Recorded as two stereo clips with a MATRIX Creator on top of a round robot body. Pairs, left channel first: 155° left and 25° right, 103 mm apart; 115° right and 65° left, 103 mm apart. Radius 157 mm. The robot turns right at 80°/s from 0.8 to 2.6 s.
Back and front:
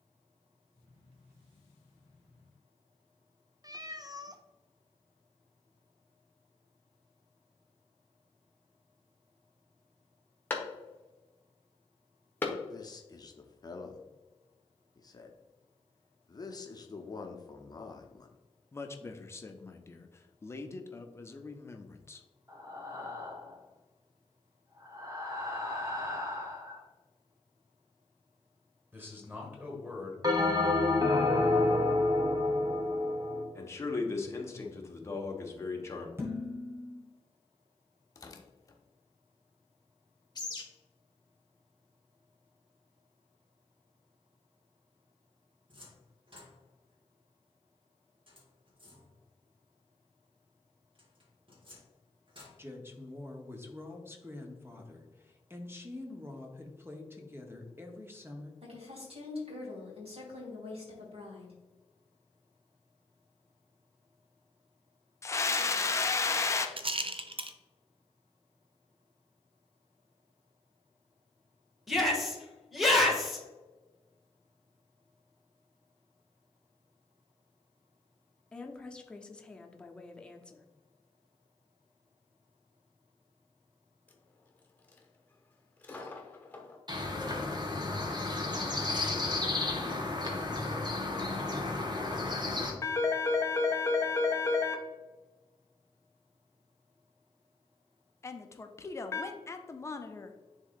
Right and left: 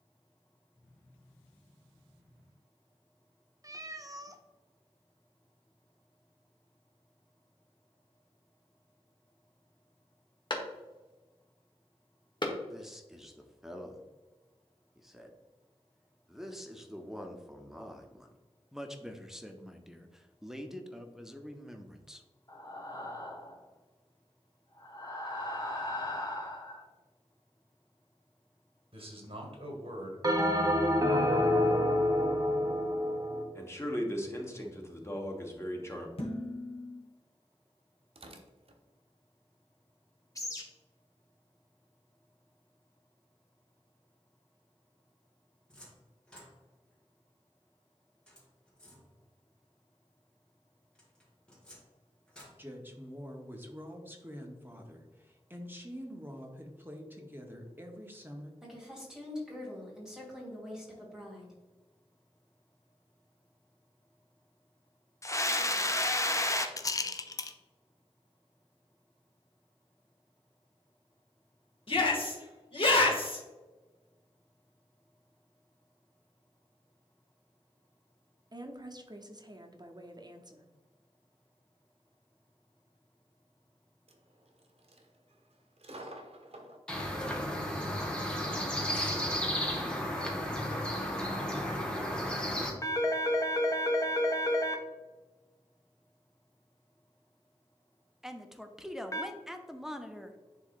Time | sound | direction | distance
3.6 | a cat meowing | 20° left | 0.7 m
10.5 | a clap | 135° right | 1.5 m
12.7 | a man speaking | 155° left | 1.0 m
18.7 | a man speaking | 150° left | 0.9 m
22.5 | breathing | 75° right | 1.7 m
28.9 | a man speaking | 45° left | 2 m
30.2 | a bell | 20° left | 1.4 m
33.5 | a man speaking | 160° right | 1.4 m
36.2 | dishes clattering | 90° right | 1.8 m
38.1 | tearing paper | 95° left | 0.7 m
40.4 | a bird | 165° right | 1.5 m
45.7 | a cupboard door | 35° right | 2 m
52.6 | a woman speaking | 20° left | 1.3 m
58.6 | a woman speaking | 15° right | 2.5 m
65.2 | a scream | 155° right | 1.0 m
66.8 | a rattle | 55° right | 0.5 m
71.9 | a shout | 110° right | 2 m
78.5 | a woman speaking | 80° left | 1.0 m
84.1 | a dropped coin | 85° left | 0.9 m
86.9 | a bird | 35° right | 1.6 m
92.8 | a phone ringing | 150° right | 1.0 m
98.2 | a woman speaking | 150° left | 0.9 m